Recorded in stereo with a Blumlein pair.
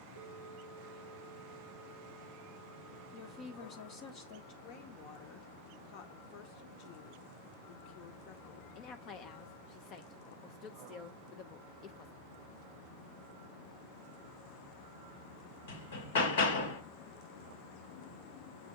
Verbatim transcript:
Your fevers are such that rainwater caught first of June will cure freckles. In our play hours, she sat or stood still with a book, if possible.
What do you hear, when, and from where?
0.1 s a bell: 65° left, 2.0 m
3.1 s a woman speaking: 35° left, 1.1 m
4.6 s a woman speaking: 40° left, 1.2 m
8.8 s a woman speaking: 30° left, 0.7 m
15.7 s hammering: 60° left, 1.9 m